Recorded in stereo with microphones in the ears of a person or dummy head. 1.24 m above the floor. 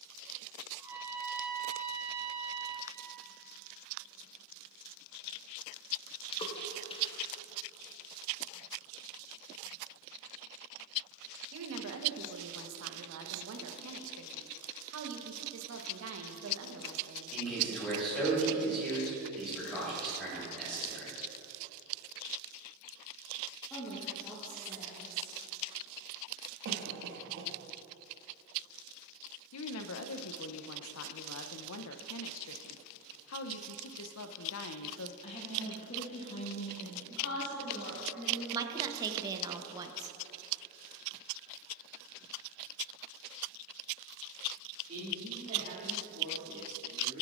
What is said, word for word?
In cases where stove heat is used, these precautions are not necessary. Only for help service. You remember other people you once thought you loved and wonder, panic-stricken, how you can keep this love from dying if those I have been put behind me and cause the world. Mike could not take it in all at once. Indeed,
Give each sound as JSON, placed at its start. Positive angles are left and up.
{"t": 0.8, "sound": "a trumpet", "side_deg": -10, "distance_m": 1.2}
{"t": 6.3, "sound": "a splash", "side_deg": 30, "distance_m": 0.9}
{"t": 11.5, "sound": "a woman speaking", "side_deg": -75, "distance_m": 1.0}
{"t": 17.3, "sound": "a man speaking", "side_deg": 5, "distance_m": 3.5}
{"t": 23.7, "sound": "a woman speaking", "side_deg": 5, "distance_m": 1.8}
{"t": 26.6, "sound": "a cough", "side_deg": -65, "distance_m": 1.9}
{"t": 29.5, "sound": "a woman speaking", "side_deg": 80, "distance_m": 0.6}
{"t": 35.2, "sound": "a woman speaking", "side_deg": 35, "distance_m": 1.2}
{"t": 37.0, "sound": "a woman speaking", "side_deg": 85, "distance_m": 3.5}
{"t": 38.5, "sound": "a woman speaking", "side_deg": -20, "distance_m": 0.8}
{"t": 44.9, "sound": "a man speaking", "side_deg": -40, "distance_m": 2.5}